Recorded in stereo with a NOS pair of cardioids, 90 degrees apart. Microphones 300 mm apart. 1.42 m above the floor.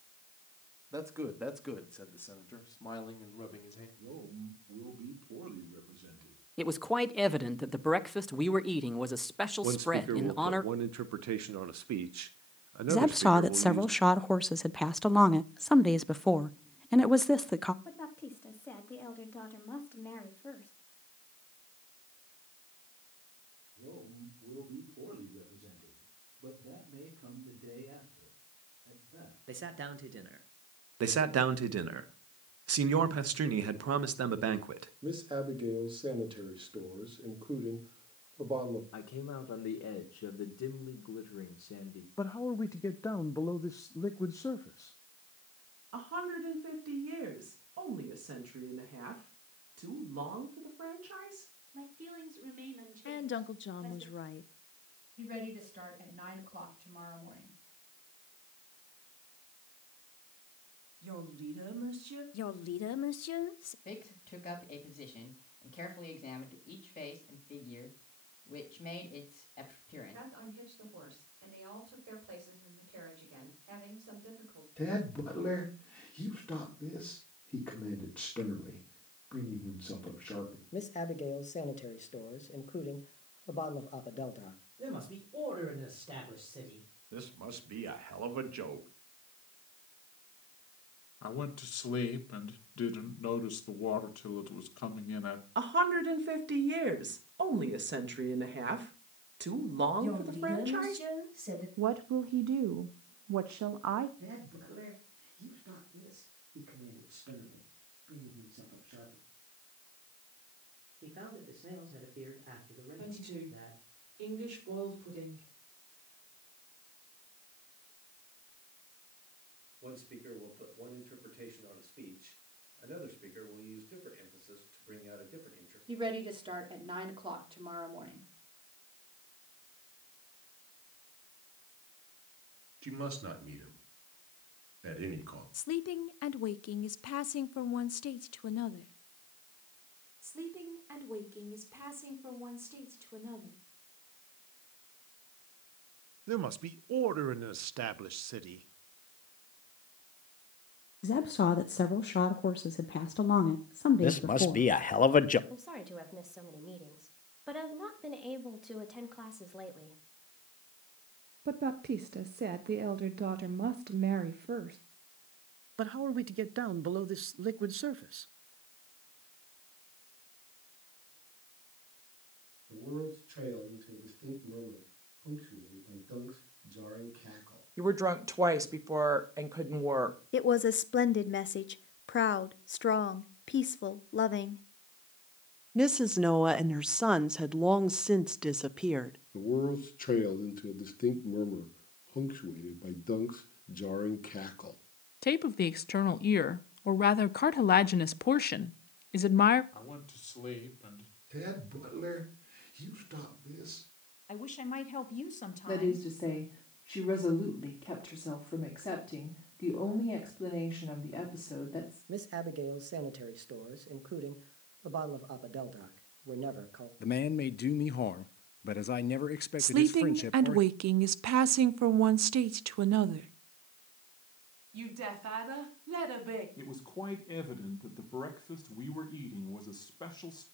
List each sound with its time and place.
0.9 s a man speaking: 10° right, 1.8 m; by 3.9 s 20° left, 3 m
4.0 s a man speaking: 65° right, 3 m
6.6 s a man speaking: straight ahead, 0.7 m
9.6 s a man speaking: 70° right, 0.9 m
12.9 s a woman speaking: straight ahead, 0.6 m
17.8 s a woman speaking: 5° left, 2.5 m
23.8 s a man speaking: 50° right, 4.5 m
29.5 s a man speaking: 40° right, 1.5 m
31.0 s a man speaking: 55° right, 1.1 m
35.0 s a man speaking: 15° right, 3 m
38.9 s a man speaking: 60° left, 1.4 m
42.2 s a man speaking: 10° left, 0.7 m
45.9 s a woman speaking: 50° right, 2 m
51.7 s a woman speaking: 25° right, 5 m
53.0 s a woman speaking: 40° left, 0.7 m
55.2 s a woman speaking: 30° right, 8.5 m
61.0 s a woman speaking: 60° right, 3 m
62.3 s a woman speaking: 60° left, 0.8 m
63.9 s a man speaking: 20° left, 3 m
70.1 s a woman speaking: 65° right, 6 m
74.8 s a man speaking: 5° left, 3 m
80.7 s a man speaking: 25° left, 1.7 m
84.8 s a man speaking: 20° right, 4.5 m
87.1 s a man speaking: 65° right, 1.8 m
91.2 s a man speaking: 55° left, 1.5 m
95.5 s a woman speaking: 35° right, 1.9 m
100.0 s a woman speaking: 30° right, 7.5 m
101.8 s a woman speaking: 65° right, 0.8 m
104.2 s a man speaking: 45° right, 3.5 m
111.0 s a man speaking: 30° right, 3.5 m
113.0 s a woman speaking: 70° right, 5.5 m
119.8 s a man speaking: 30° right, 6 m
125.9 s a woman speaking: 15° right, 3.5 m
132.8 s a man speaking: 45° right, 2.5 m
135.5 s a woman speaking: 60° left, 0.8 m
140.2 s a woman speaking: 10° right, 4 m
146.3 s a man speaking: 65° right, 0.8 m
151.0 s a woman speaking: 40° left, 0.9 m
154.0 s a man speaking: 25° left, 0.8 m
155.5 s a woman speaking: straight ahead, 3 m
161.4 s a woman speaking: 35° right, 0.8 m
165.8 s a man speaking: 45° right, 0.6 m
172.7 s a man speaking: 60° right, 7 m
177.8 s a woman speaking: 10° right, 1.1 m
180.3 s a woman speaking: 40° left, 0.8 m
185.8 s a woman speaking: 5° right, 0.5 m
189.3 s a man speaking: 30° left, 1.6 m
195.2 s a woman speaking: 35° left, 0.6 m
199.7 s a man speaking: 25° left, 2.5 m
201.3 s a man speaking: 30° right, 4 m
204.3 s a woman speaking: 25° left, 1.8 m
205.7 s a woman speaking: 15° left, 2.5 m
212.1 s a man speaking: 50° right, 1.4 m
217.0 s a man speaking: 35° left, 0.6 m
219.6 s a woman speaking: 60° right, 0.6 m
224.7 s a woman speaking: 60° right, 2.5 m
226.6 s a man speaking: 15° left, 1.9 m